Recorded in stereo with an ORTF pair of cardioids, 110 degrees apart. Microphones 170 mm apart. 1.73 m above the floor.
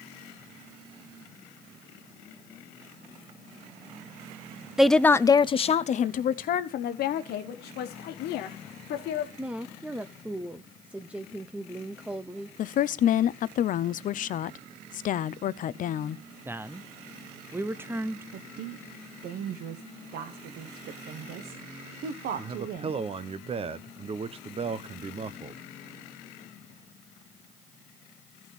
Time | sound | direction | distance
4.8 | a woman speaking | 5° right | 0.6 m
9.4 | a woman speaking | 10° right | 0.8 m
12.6 | a woman speaking | 50° left | 0.7 m
16.4 | a man speaking | 15° right | 0.8 m
18.3 | a woman speaking | 65° right | 1.3 m
22.4 | a man speaking | 35° right | 1.0 m